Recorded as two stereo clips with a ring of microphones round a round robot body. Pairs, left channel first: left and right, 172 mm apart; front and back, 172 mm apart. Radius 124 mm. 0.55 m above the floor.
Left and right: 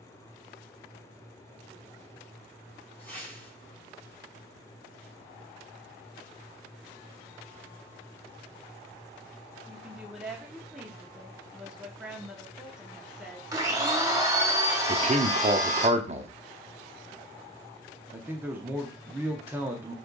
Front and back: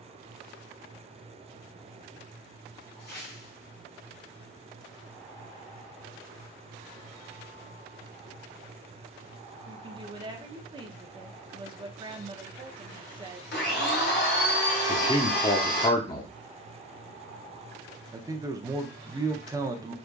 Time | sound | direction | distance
3.0 | a whoosh | 10° left | 1.8 m
9.7 | a woman speaking | 170° right | 0.7 m
13.5 | a blender | 20° right | 1.3 m
14.9 | a man speaking | 55° right | 0.8 m
18.1 | a man speaking | 150° right | 0.6 m